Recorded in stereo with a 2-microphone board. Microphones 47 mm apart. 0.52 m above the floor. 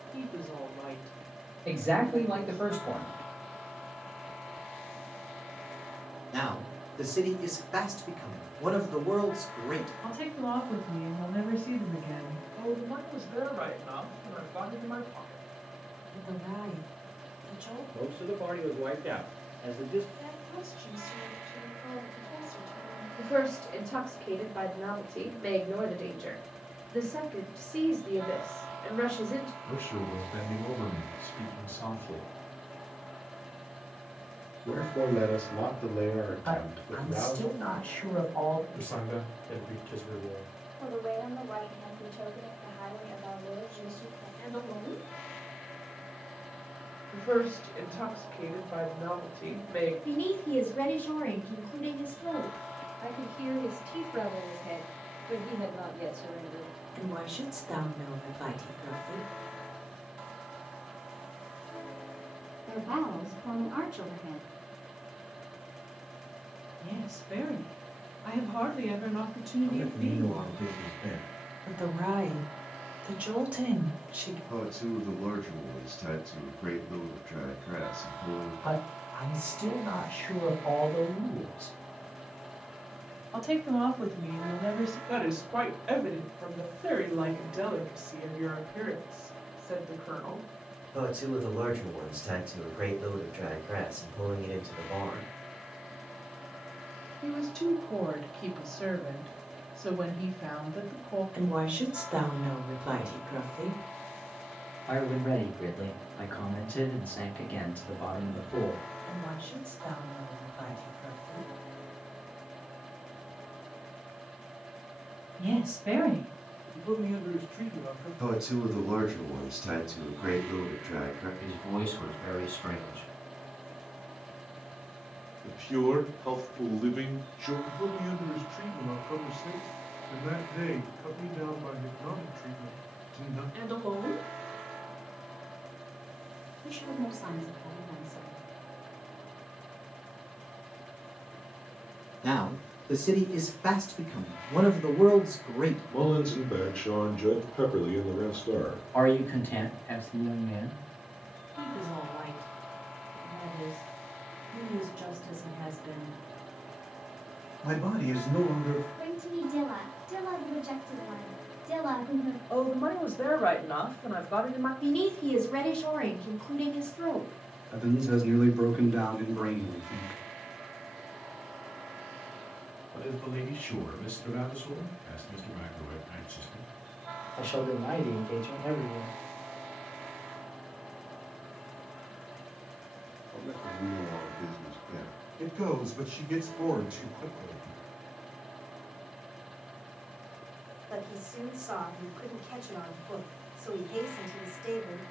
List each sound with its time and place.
0.1 s a woman speaking: 25° left (ahead or behind), 1.3 m
1.6 s a man speaking: 5° right (ahead or behind), 1.7 m
6.3 s a man speaking: 5° right (ahead or behind), 1.0 m
10.0 s a woman speaking: 35° left (ahead or behind), 1.6 m
12.6 s a woman speaking: 20° right (ahead or behind), 1.7 m
16.1 s a woman speaking: 25° right (ahead or behind), 1.2 m
17.9 s a man speaking: 25° right (ahead or behind), 0.8 m
20.1 s a woman speaking: 10° right (ahead or behind), 1.9 m
23.2 s a woman speaking: 15° left (ahead or behind), 1.4 m
29.7 s a man speaking: 40° left (ahead or behind), 1.5 m
34.6 s a man speaking: 25° left (ahead or behind), 1.2 m
36.4 s a man speaking: 20° left (ahead or behind), 2 m
38.7 s a man speaking: 25° left (ahead or behind), 1.1 m
40.8 s a woman speaking: 5° left (ahead or behind), 1.6 m
44.4 s a woman speaking: 30° left (ahead or behind), 0.7 m
47.1 s a woman speaking: 35° left (ahead or behind), 1.5 m
50.0 s a woman speaking: 35° left (ahead or behind), 0.9 m
53.0 s a woman speaking: 30° right (ahead or behind), 1.4 m
57.0 s a woman speaking: 10° right (ahead or behind), 0.7 m
62.7 s a woman speaking: 20° right (ahead or behind), 1.4 m
66.8 s a woman speaking: centre (ahead or behind), 0.8 m
69.6 s a man speaking: 25° left (ahead or behind), 1.9 m
71.7 s a woman speaking: 30° right (ahead or behind), 0.9 m
74.5 s a man speaking: 15° left (ahead or behind), 1.3 m
78.6 s a man speaking: 15° left (ahead or behind), 2 m
83.3 s a woman speaking: centre (ahead or behind), 0.8 m
85.1 s a woman speaking: 20° right (ahead or behind), 1.2 m
90.9 s a man speaking: 25° right (ahead or behind), 1.9 m
97.2 s a woman speaking: 10° left (ahead or behind), 0.9 m
101.3 s a woman speaking: 25° right (ahead or behind), 1.0 m
104.9 s a man speaking: 30° left (ahead or behind), 0.8 m
109.0 s a woman speaking: 20° left (ahead or behind), 2.0 m
115.4 s a woman speaking: 25° right (ahead or behind), 1.7 m
116.7 s a man speaking: 10° left (ahead or behind), 1.6 m
118.2 s a man speaking: 10° right (ahead or behind), 1.3 m
121.4 s a man speaking: 20° left (ahead or behind), 2 m
125.4 s a man speaking: 10° right (ahead or behind), 0.7 m
127.7 s a man speaking: 5° right (ahead or behind), 0.8 m
133.5 s a woman speaking: 25° right (ahead or behind), 0.8 m
136.6 s a woman speaking: centre (ahead or behind), 0.8 m
142.2 s a man speaking: 10° left (ahead or behind), 1.2 m
145.9 s a man speaking: 20° left (ahead or behind), 0.7 m
148.9 s a man speaking: 45° left (ahead or behind), 1.0 m
151.6 s a woman speaking: 20° right (ahead or behind), 1.8 m
157.6 s a man speaking: 40° left (ahead or behind), 1.4 m
159.0 s a woman speaking: 20° right (ahead or behind), 1.1 m
162.5 s a woman speaking: 40° left (ahead or behind), 1.1 m
164.8 s a woman speaking: 20° left (ahead or behind), 1.0 m
167.7 s a man speaking: 15° right (ahead or behind), 0.9 m
172.9 s a man speaking: 20° left (ahead or behind), 2.0 m
177.4 s a man speaking: 20° left (ahead or behind), 1.5 m
183.3 s a man speaking: 15° left (ahead or behind), 0.7 m
185.4 s a man speaking: 25° right (ahead or behind), 1.4 m
190.9 s a woman speaking: 15° right (ahead or behind), 1.1 m